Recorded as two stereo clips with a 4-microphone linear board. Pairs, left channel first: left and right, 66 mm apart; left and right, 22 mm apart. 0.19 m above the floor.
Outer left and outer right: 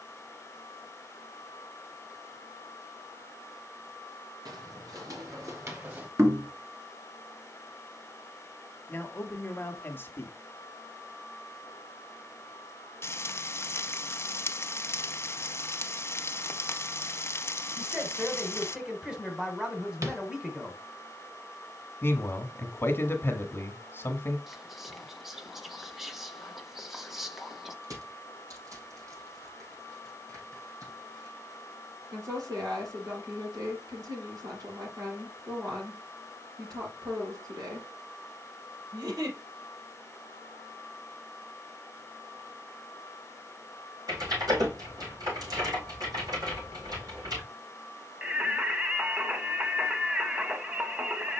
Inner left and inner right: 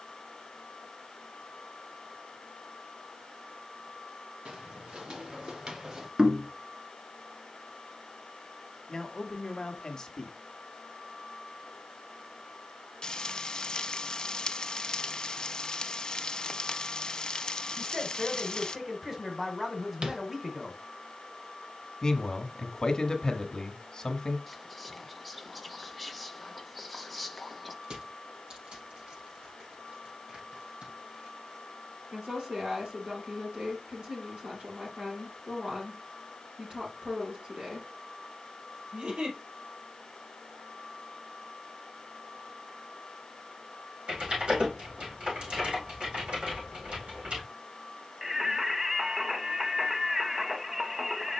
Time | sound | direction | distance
4.5 | footsteps | 80° right | 3 m
6.2 | knocking | 45° right (ahead or behind) | 1.9 m
8.9 | a man speaking | 35° left (ahead or behind) | 1.1 m
13.0 | frying | 40° left (ahead or behind) | 0.7 m
17.8 | a man speaking | 10° right (ahead or behind) | 1.8 m
20.0 | tapping | 50° right (ahead or behind) | 1.6 m
22.0 | a man speaking | 35° left (ahead or behind) | 1.3 m
24.5 | whispering | 5° right (ahead or behind) | 1.0 m
27.8 | crushing | 60° right (ahead or behind) | 4 m
32.1 | a woman speaking | 70° right (ahead or behind) | 4.5 m
38.9 | a giggle | 80° right | 4 m
44.1 | typing on a keyboard | 75° right (ahead or behind) | 4.5 m
48.2 | singing | 20° right (ahead or behind) | 0.9 m